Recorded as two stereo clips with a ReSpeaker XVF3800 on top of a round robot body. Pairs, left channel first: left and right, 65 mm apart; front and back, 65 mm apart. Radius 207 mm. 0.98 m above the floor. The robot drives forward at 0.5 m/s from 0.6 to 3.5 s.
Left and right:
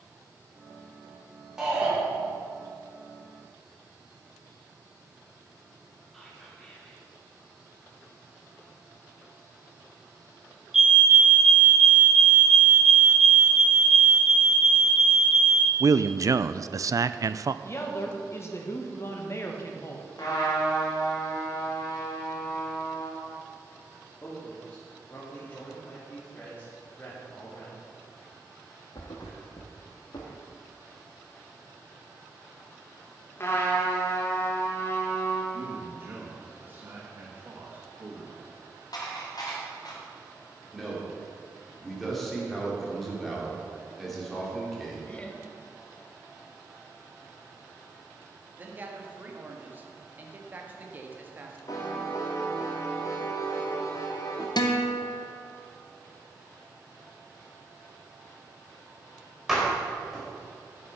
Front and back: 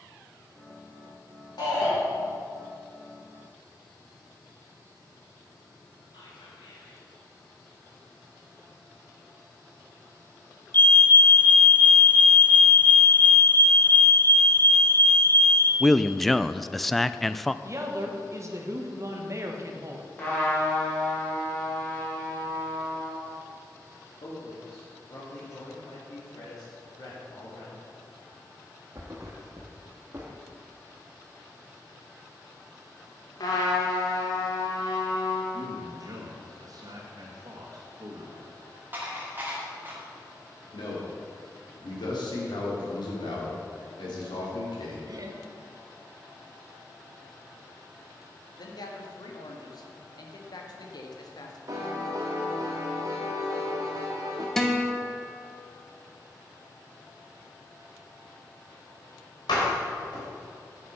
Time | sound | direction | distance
1.6 | a shout | 5° right | 4.5 m
6.1 | whispering | 5° left | 2.5 m
10.7 | a fire alarm | 15° right | 1.5 m
15.8 | a man speaking | 85° right | 0.6 m
17.6 | a woman speaking | 140° left | 1.7 m
20.2 | a trumpet | 65° left | 3 m
24.2 | a man speaking | 30° left | 3 m
28.9 | a thud | 120° left | 0.5 m
33.4 | a trumpet | 40° left | 1.4 m
35.5 | a man speaking | 150° right | 1.7 m
38.9 | dishes clattering | 120° left | 2.5 m
40.7 | a man speaking | 5° left | 3.5 m
45.1 | laughter | 165° left | 1.5 m
48.6 | a man speaking | 20° right | 1.7 m
51.7 | a piano | 135° left | 1.1 m
54.6 | a guitar | 85° left | 1.1 m
59.5 | a door slam | 5° right | 4 m